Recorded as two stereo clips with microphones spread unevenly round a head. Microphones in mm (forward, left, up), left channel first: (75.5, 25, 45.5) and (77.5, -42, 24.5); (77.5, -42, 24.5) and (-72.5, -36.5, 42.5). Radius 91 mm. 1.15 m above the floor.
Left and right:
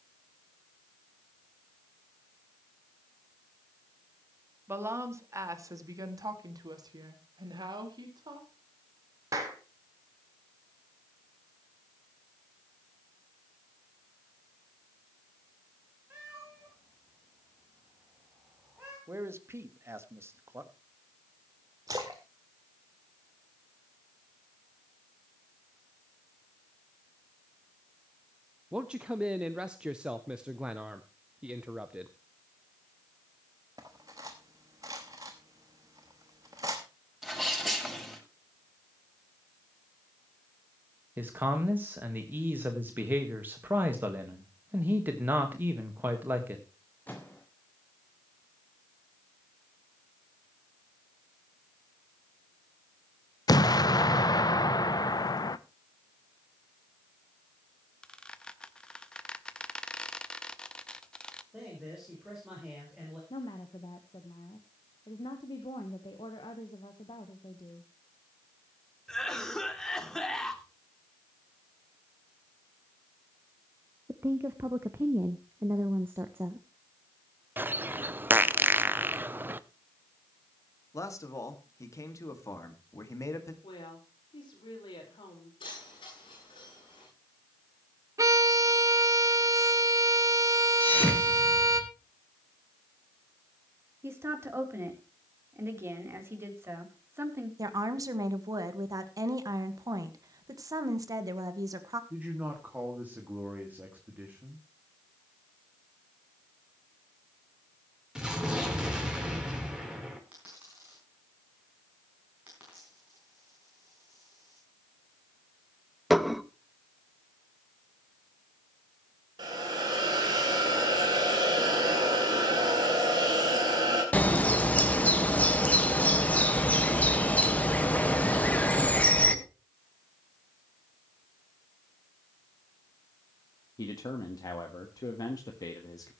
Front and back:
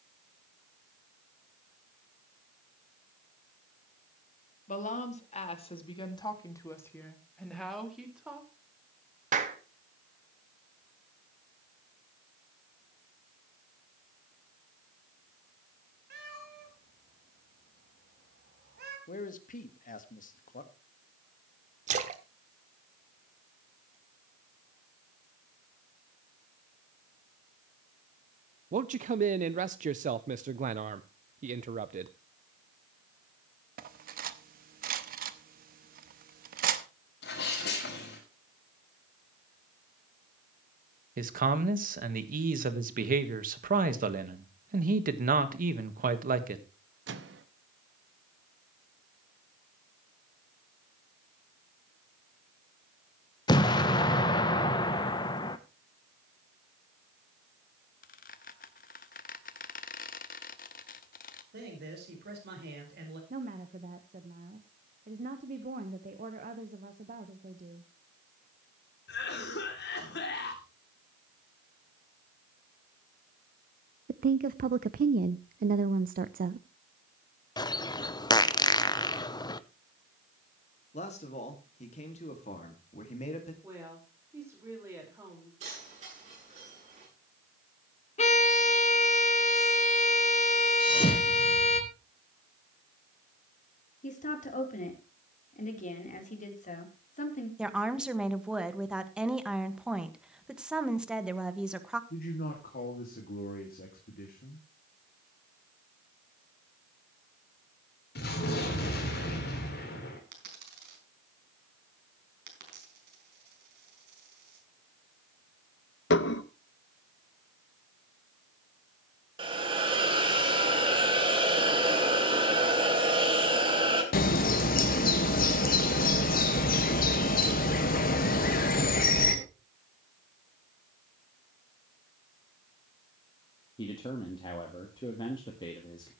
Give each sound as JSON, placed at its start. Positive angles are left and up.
{"t": 4.7, "sound": "a woman speaking", "azimuth_deg": -35, "distance_m": 2.5}
{"t": 9.3, "sound": "a clap", "azimuth_deg": -145, "distance_m": 1.6}
{"t": 16.1, "sound": "a cat meowing", "azimuth_deg": -170, "distance_m": 3.5}
{"t": 19.1, "sound": "a man speaking", "azimuth_deg": -35, "distance_m": 1.5}
{"t": 21.9, "sound": "a splash", "azimuth_deg": -165, "distance_m": 1.1}
{"t": 28.7, "sound": "a man speaking", "azimuth_deg": -150, "distance_m": 0.5}
{"t": 33.8, "sound": "cutlery clinking", "azimuth_deg": -160, "distance_m": 0.9}
{"t": 37.2, "sound": "a sneeze", "azimuth_deg": -5, "distance_m": 5.5}
{"t": 41.2, "sound": "a man speaking", "azimuth_deg": -150, "distance_m": 1.4}
{"t": 47.1, "sound": "a microwave", "azimuth_deg": 170, "distance_m": 1.1}
{"t": 53.5, "sound": "an explosion", "azimuth_deg": 60, "distance_m": 0.7}
{"t": 58.0, "sound": "a squeak", "azimuth_deg": 40, "distance_m": 0.7}
{"t": 61.5, "sound": "a man speaking", "azimuth_deg": -170, "distance_m": 4.5}
{"t": 63.3, "sound": "a woman speaking", "azimuth_deg": 135, "distance_m": 1.1}
{"t": 69.1, "sound": "a cough", "azimuth_deg": 10, "distance_m": 3.0}
{"t": 74.1, "sound": "a woman speaking", "azimuth_deg": -150, "distance_m": 0.5}
{"t": 77.6, "sound": "a bird", "azimuth_deg": -55, "distance_m": 0.7}
{"t": 80.9, "sound": "a man speaking", "azimuth_deg": 50, "distance_m": 2.0}
{"t": 83.6, "sound": "a woman speaking", "azimuth_deg": 100, "distance_m": 4.5}
{"t": 85.6, "sound": "keys jangling", "azimuth_deg": 125, "distance_m": 9.5}
{"t": 88.2, "sound": "a violin", "azimuth_deg": -45, "distance_m": 2.5}
{"t": 90.8, "sound": "a thud", "azimuth_deg": 65, "distance_m": 1.5}
{"t": 94.0, "sound": "a woman speaking", "azimuth_deg": -40, "distance_m": 3.5}
{"t": 97.6, "sound": "a woman speaking", "azimuth_deg": -95, "distance_m": 1.6}
{"t": 102.1, "sound": "a man speaking", "azimuth_deg": -20, "distance_m": 2.0}
{"t": 108.2, "sound": "an explosion", "azimuth_deg": -10, "distance_m": 4.0}
{"t": 110.3, "sound": "a dropped coin", "azimuth_deg": -170, "distance_m": 4.5}
{"t": 116.1, "sound": "dishes clattering", "azimuth_deg": 5, "distance_m": 0.8}
{"t": 119.4, "sound": "a hiss", "azimuth_deg": -125, "distance_m": 3.0}
{"t": 124.1, "sound": "a bird", "azimuth_deg": 20, "distance_m": 1.5}
{"t": 133.8, "sound": "a man speaking", "azimuth_deg": 65, "distance_m": 1.4}